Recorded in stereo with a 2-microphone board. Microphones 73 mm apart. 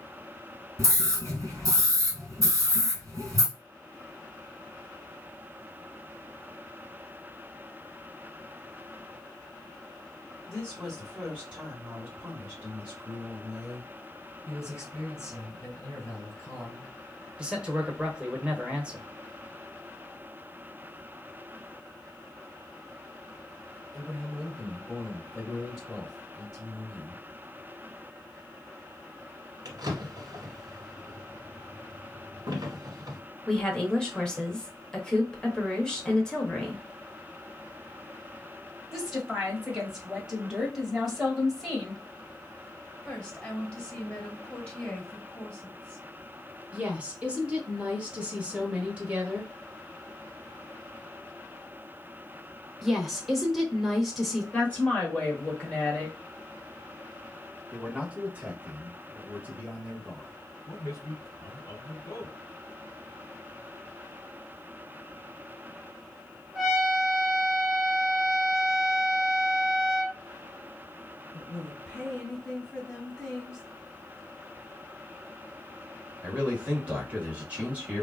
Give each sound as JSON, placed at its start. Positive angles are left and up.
{"t": 0.8, "sound": "a scream", "side_deg": -45, "distance_m": 1.7}
{"t": 10.5, "sound": "a woman speaking", "side_deg": -15, "distance_m": 1.5}
{"t": 14.5, "sound": "a man speaking", "side_deg": 35, "distance_m": 1.8}
{"t": 17.4, "sound": "a man speaking", "side_deg": -15, "distance_m": 1.0}
{"t": 23.9, "sound": "a man speaking", "side_deg": 0, "distance_m": 1.6}
{"t": 29.6, "sound": "a drawer", "side_deg": -65, "distance_m": 1.1}
{"t": 33.5, "sound": "a woman speaking", "side_deg": 10, "distance_m": 1.0}
{"t": 38.9, "sound": "a woman speaking", "side_deg": -10, "distance_m": 1.5}
{"t": 43.0, "sound": "a woman speaking", "side_deg": 20, "distance_m": 1.3}
{"t": 46.7, "sound": "a woman speaking", "side_deg": -15, "distance_m": 1.1}
{"t": 52.8, "sound": "a woman speaking", "side_deg": -5, "distance_m": 0.9}
{"t": 54.5, "sound": "a woman speaking", "side_deg": 20, "distance_m": 1.2}
{"t": 57.7, "sound": "a man speaking", "side_deg": -20, "distance_m": 1.0}
{"t": 60.7, "sound": "a man speaking", "side_deg": 45, "distance_m": 1.4}
{"t": 66.5, "sound": "a trumpet", "side_deg": -5, "distance_m": 0.7}
{"t": 71.3, "sound": "a woman speaking", "side_deg": 0, "distance_m": 1.2}
{"t": 76.2, "sound": "a man speaking", "side_deg": -20, "distance_m": 1.4}